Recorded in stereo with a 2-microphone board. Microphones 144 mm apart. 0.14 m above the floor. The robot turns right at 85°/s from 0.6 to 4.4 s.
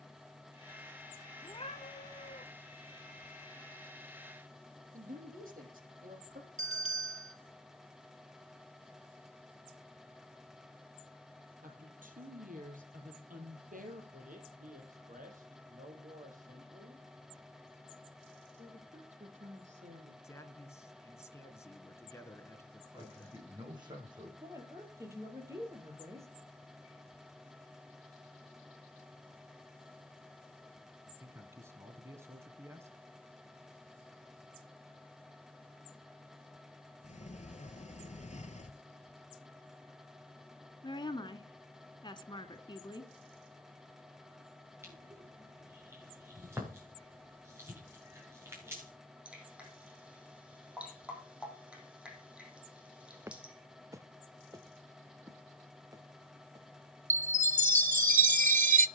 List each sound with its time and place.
1.4 s a cat meowing: 20° left, 2.5 m; by 2.4 s 110° left, 2.5 m
4.9 s a man speaking: 75° right (ahead or behind), 6.5 m
6.6 s a bell: 60° right (ahead or behind), 4.5 m
11.6 s a woman speaking: 70° right (ahead or behind), 4 m
14.1 s a man speaking: 65° right (ahead or behind), 5.5 m
18.5 s a woman speaking: 55° right (ahead or behind), 5 m
20.2 s a man speaking: 20° left (ahead or behind), 1.9 m
22.9 s a man speaking: 30° right (ahead or behind), 7 m
24.4 s a woman speaking: 20° right (ahead or behind), 5 m
31.1 s a man speaking: 20° right (ahead or behind), 1.6 m
37.0 s a sliding door: 55° left (ahead or behind), 1.4 m
40.8 s a woman speaking: 30° left (ahead or behind), 1.7 m
44.8 s crushing: 15° right (ahead or behind), 9.5 m
49.2 s dripping: 10° right (ahead or behind), 7.5 m
53.3 s footsteps: 20° right (ahead or behind), 0.7 m; by 56.7 s 25° right (ahead or behind), 3.5 m
57.1 s a chime: 70° right (ahead or behind), 0.5 m